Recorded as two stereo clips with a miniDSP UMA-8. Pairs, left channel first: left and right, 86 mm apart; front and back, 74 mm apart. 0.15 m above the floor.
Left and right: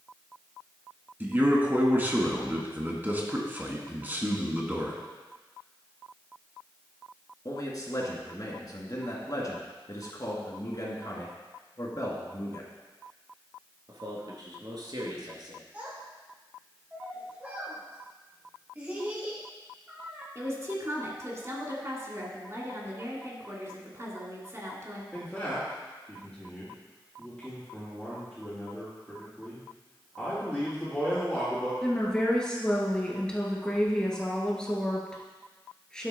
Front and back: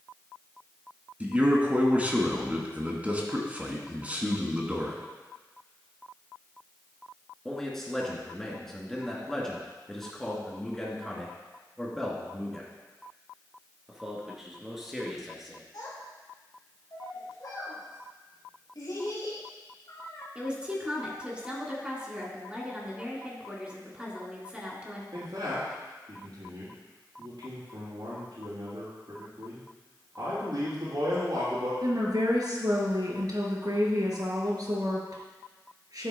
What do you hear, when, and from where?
1.2 s a man speaking: 130° right, 1.7 m
7.5 s a man speaking: 85° left, 2.0 m
13.9 s a man speaking: 95° right, 2 m
15.7 s a child speaking: 20° right, 2.5 m
20.4 s a woman speaking: 115° right, 2 m
25.1 s a man speaking: 175° left, 4 m
31.8 s a woman speaking: 170° left, 2 m